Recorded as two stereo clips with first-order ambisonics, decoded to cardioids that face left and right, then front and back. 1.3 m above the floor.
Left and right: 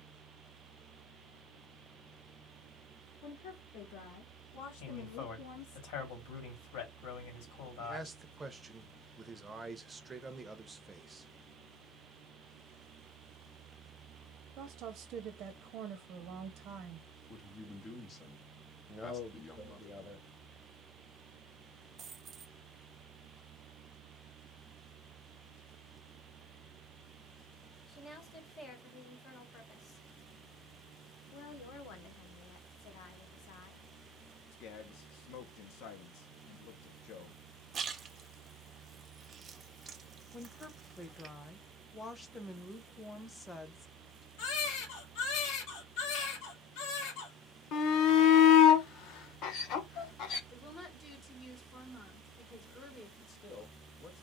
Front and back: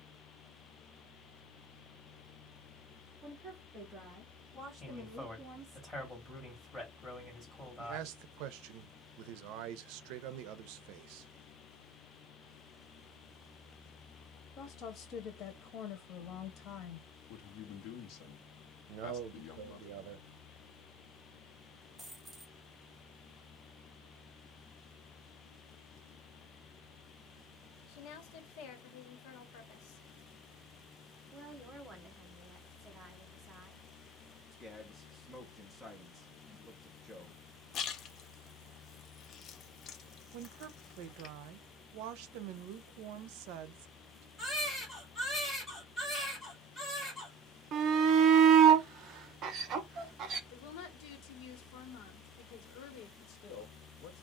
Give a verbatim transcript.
When perfectly dry, wash them in lukewarm. A terrible brooding threat growing in his cold eyes. He asked the question with his eyes straight on the other's face. Rostov stood at that corner for a long time. What have you been doing, son? No, asked the young man. The other. She now stood fair for his infernal purpose. Well, you're one to Henriette, said I with a sigh. Skaggs smoked in silence and looked at Joe. When perfectly dry, wash them in lukewarm suds. It will not do to use for a month, because early... Still, what's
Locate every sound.
3.2 s a woman speaking: 120° left, 1.3 m; by 5.8 s 90° left, 2.5 m
4.8 s a man speaking: 85° left, 2.5 m
7.8 s a man speaking: 170° right, 0.5 m
14.6 s a woman speaking: 40° right, 0.9 m
17.3 s a man speaking: 25° left, 1.0 m
18.9 s a man speaking: 160° left, 0.7 m
22.0 s a dropped coin: 95° right, 0.9 m
27.9 s a woman speaking: 25° left, 1.3 m
31.3 s a woman speaking: 105° left, 1.1 m
34.5 s a man speaking: 80° left, 0.9 m
37.7 s a splash: 30° right, 0.6 m
40.3 s a woman speaking: 170° left, 0.6 m
44.4 s a baby crying: 85° left, 2 m
47.7 s a shout: 130° left, 1.0 m
50.5 s a woman speaking: 15° left, 1.3 m
53.2 s a man speaking: 30° left, 1.0 m